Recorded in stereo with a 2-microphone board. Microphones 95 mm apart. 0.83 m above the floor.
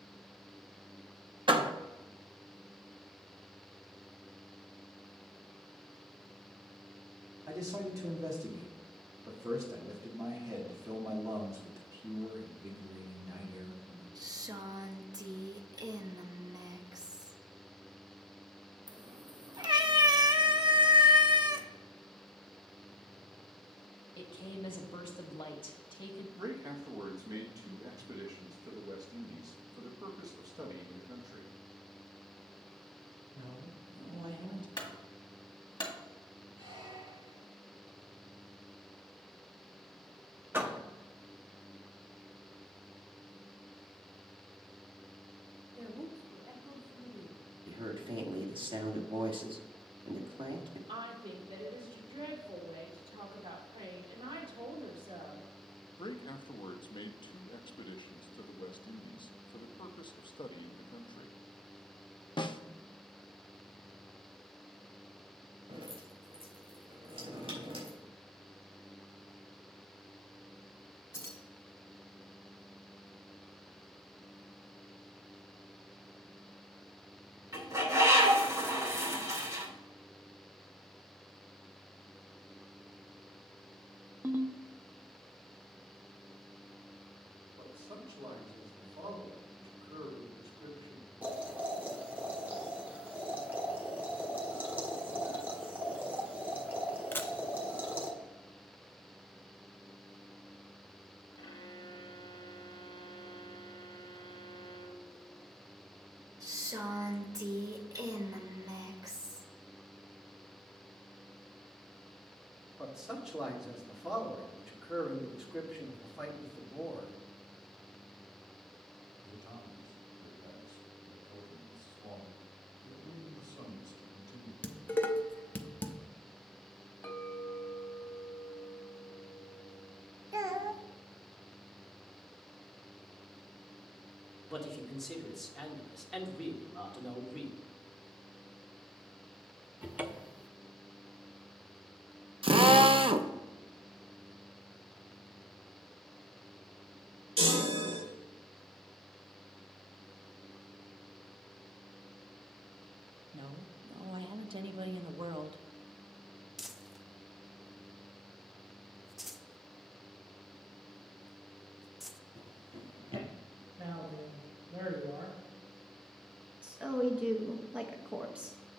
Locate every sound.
1.5 s a door slam: 60° right (ahead or behind), 0.8 m
7.5 s a man speaking: 35° right (ahead or behind), 1.5 m
14.2 s a woman speaking: 40° right (ahead or behind), 0.9 m
18.9 s a cat meowing: 50° right (ahead or behind), 0.8 m
24.2 s a woman speaking: 65° left (ahead or behind), 1.6 m
26.4 s a man speaking: 40° right (ahead or behind), 1.1 m
33.3 s a woman speaking: 70° right (ahead or behind), 3.5 m
34.8 s a clunk: 50° left (ahead or behind), 1.9 m
36.6 s a squeak: 60° right (ahead or behind), 3.5 m
40.5 s a door slam: 25° right (ahead or behind), 1.0 m
45.8 s a woman speaking: 35° right (ahead or behind), 1.7 m
47.7 s a man speaking: 60° right (ahead or behind), 1.4 m
50.9 s a woman speaking: 70° right (ahead or behind), 2.5 m
56.0 s a man speaking: 55° left (ahead or behind), 0.7 m
62.4 s a snare drum: 55° left (ahead or behind), 0.5 m
65.7 s dripping: 85° right, 3.5 m
71.1 s keys jangling: 35° left (ahead or behind), 2.5 m
77.5 s a bird: 40° right (ahead or behind), 2.5 m
84.2 s a ringtone: 25° right (ahead or behind), 0.6 m
87.6 s a man speaking: 75° right (ahead or behind), 2.5 m
91.2 s boiling: 20° right (ahead or behind), 1.3 m
97.1 s a camera shutter: 20° left (ahead or behind), 0.7 m
101.4 s a violin: 55° left (ahead or behind), 1.2 m
106.4 s a woman speaking: 40° right (ahead or behind), 1.4 m
112.8 s a man speaking: 5° right (ahead or behind), 1.9 m
119.2 s a man speaking: 45° right (ahead or behind), 3 m
124.6 s dishes clattering: 20° left (ahead or behind), 0.6 m
127.0 s a clink: 25° left (ahead or behind), 1.0 m
130.3 s a child speaking: 40° right (ahead or behind), 0.6 m
134.5 s a man speaking: centre (ahead or behind), 1.9 m
139.8 s a cupboard door: 15° right (ahead or behind), 0.6 m
142.4 s a drill: 70° right (ahead or behind), 0.5 m
147.4 s a chime: 80° right, 2.5 m
153.3 s a woman speaking: 65° right (ahead or behind), 0.7 m
156.6 s crumpling: centre (ahead or behind), 0.6 m
162.3 s a drawer: 75° right (ahead or behind), 3.5 m
163.8 s a man speaking: 55° right (ahead or behind), 1.2 m
166.6 s a woman speaking: 15° right (ahead or behind), 0.7 m